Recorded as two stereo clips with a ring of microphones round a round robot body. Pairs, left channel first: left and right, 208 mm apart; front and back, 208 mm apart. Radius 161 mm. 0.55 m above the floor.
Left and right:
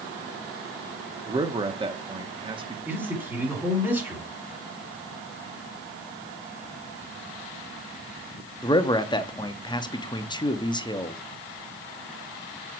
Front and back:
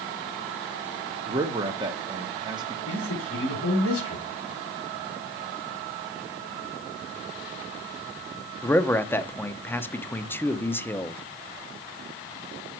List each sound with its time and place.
1.3 s a man speaking: 130° right, 1.0 m
2.9 s a man speaking: 10° right, 6 m
8.6 s a man speaking: 65° left, 0.9 m